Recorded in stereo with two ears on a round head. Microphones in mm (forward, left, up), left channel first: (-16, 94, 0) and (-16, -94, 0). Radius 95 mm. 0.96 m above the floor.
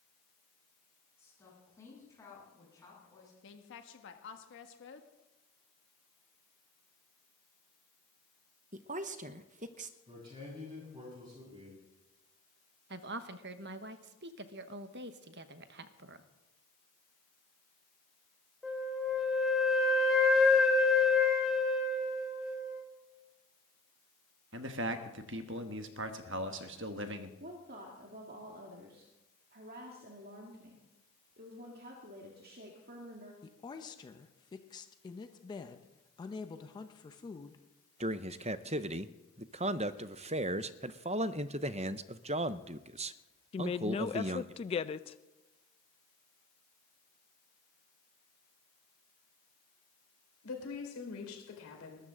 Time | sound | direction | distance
1.2 | a woman speaking | 15° left (ahead or behind) | 8.5 m
3.4 | a woman speaking | 60° left (ahead or behind) | 1.7 m
8.7 | a woman speaking | 35° right (ahead or behind) | 0.7 m
10.1 | a man speaking | 25° right (ahead or behind) | 8 m
12.9 | a woman speaking | 55° right (ahead or behind) | 0.9 m
18.6 | a flute | centre (ahead or behind) | 3.5 m
24.5 | a man speaking | 60° right (ahead or behind) | 1.3 m
27.4 | a woman speaking | 50° right (ahead or behind) | 1.9 m
33.4 | a woman speaking | 20° left (ahead or behind) | 0.9 m
38.0 | a man speaking | 30° right (ahead or behind) | 0.6 m
43.5 | a woman speaking | 25° left (ahead or behind) | 0.5 m
50.4 | a woman speaking | 70° left (ahead or behind) | 4.5 m